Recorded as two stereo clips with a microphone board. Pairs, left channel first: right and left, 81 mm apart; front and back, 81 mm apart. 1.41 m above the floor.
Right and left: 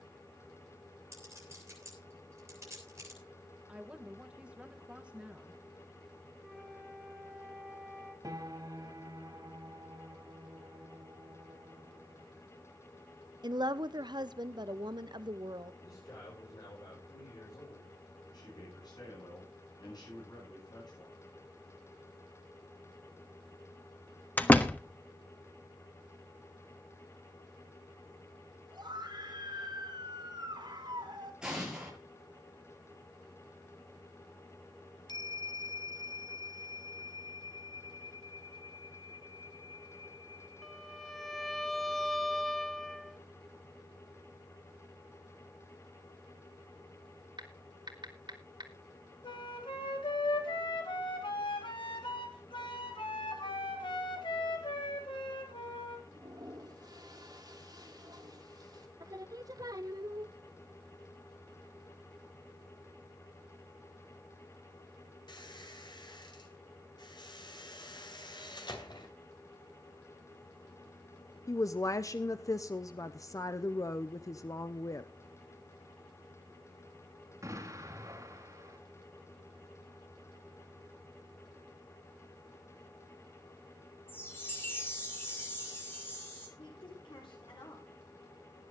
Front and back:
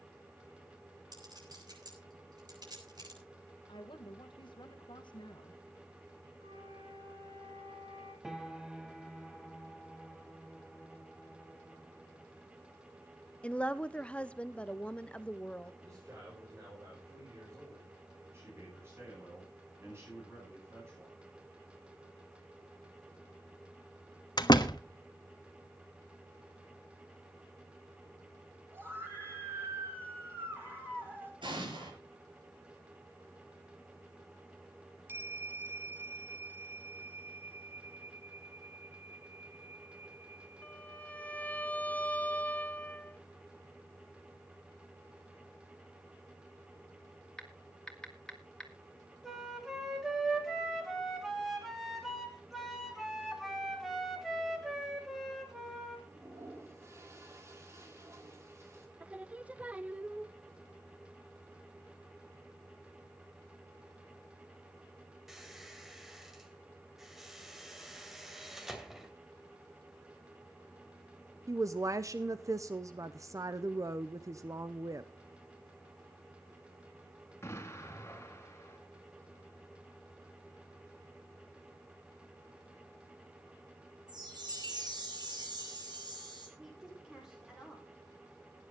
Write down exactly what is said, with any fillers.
I wonder what he's run across now. In love with her husband, but a woman of the world. This child was now about three years old. She gave her sail oil, and she would readily fetch one. He was lashing the thistles by the side of the road with his long whip.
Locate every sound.
1.1 s a clink: 145° left, 8 m
3.7 s a woman speaking: 15° left, 1.4 m
6.4 s a flute: straight behind, 7 m
8.2 s a piano: 100° left, 1.7 m
13.4 s a woman speaking: 75° left, 0.8 m
15.8 s a man speaking: 120° right, 6.5 m
18.3 s a man speaking: 115° right, 10 m
24.4 s a door slam: 20° right, 1.2 m
28.7 s a scream: 120° left, 6 m
31.4 s an explosion: 170° left, 7 m
35.1 s a bell: 115° right, 0.8 m
40.6 s a violin: 10° right, 0.6 m
47.4 s typing on a keyboard: 80° left, 2.5 m
49.2 s a flute: 90° right, 3 m
56.1 s a toilet flushing: 125° left, 3 m
59.0 s singing: 110° left, 0.6 m
65.3 s a squeak: 95° right, 2.5 m
71.5 s a woman speaking: 135° right, 0.8 m
77.4 s an explosion: 55° left, 2 m
84.1 s a chime: 150° right, 7.5 m
86.6 s a woman speaking: 100° right, 4.5 m